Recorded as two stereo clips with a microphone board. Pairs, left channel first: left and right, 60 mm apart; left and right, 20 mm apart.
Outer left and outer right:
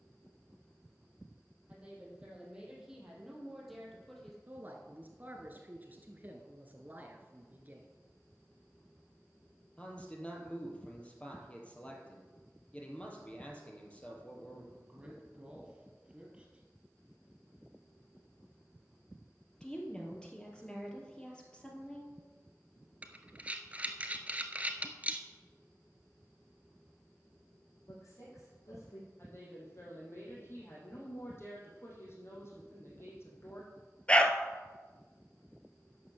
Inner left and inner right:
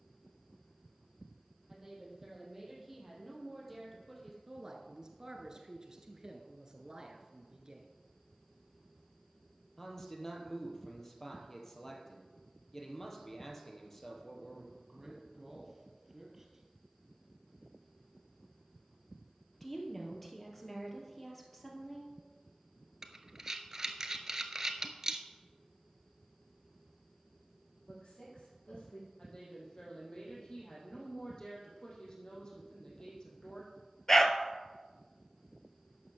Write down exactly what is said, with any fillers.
Had they been fairly mated, he had no more dared to put his whole life with these barbarous creatures to him who was a liar from the beginning. Hans did not move from the spot he had selected, yet he must be asking himself what were great gulf fixed. Do you know T X Meredith? He asked suddenly. Book six, The Sleep. Had they been fairly mated, he had no more dared to put his nose within the gates of Dort.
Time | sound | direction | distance
1.7 | a woman speaking | 20° right (ahead or behind) | 4.5 m
4.5 | a man speaking | 30° right (ahead or behind) | 1.2 m
9.8 | a man speaking | 20° left (ahead or behind) | 2.5 m
14.7 | a man speaking | 15° right (ahead or behind) | 3 m
19.6 | a woman speaking | 15° left (ahead or behind) | 2.5 m
23.0 | breathing | 25° right (ahead or behind) | 0.9 m
27.9 | a woman speaking | 55° left (ahead or behind) | 4 m
29.2 | a woman speaking | 45° left (ahead or behind) | 4 m
34.1 | a dog barking | 15° left (ahead or behind) | 0.8 m